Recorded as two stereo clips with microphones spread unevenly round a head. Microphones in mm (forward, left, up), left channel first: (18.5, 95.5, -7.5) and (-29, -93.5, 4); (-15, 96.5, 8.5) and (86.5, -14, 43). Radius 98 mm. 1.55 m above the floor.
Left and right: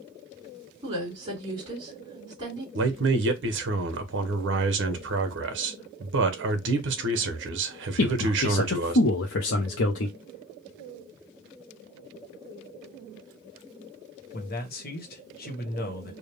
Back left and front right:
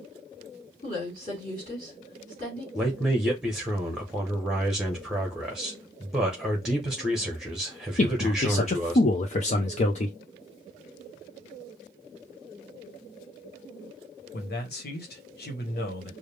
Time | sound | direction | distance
0.8 | a woman speaking | 165° right | 3 m
2.8 | a man speaking | 135° right | 1.1 m
8.0 | a man speaking | 100° left | 0.6 m
14.3 | a man speaking | 120° left | 1.2 m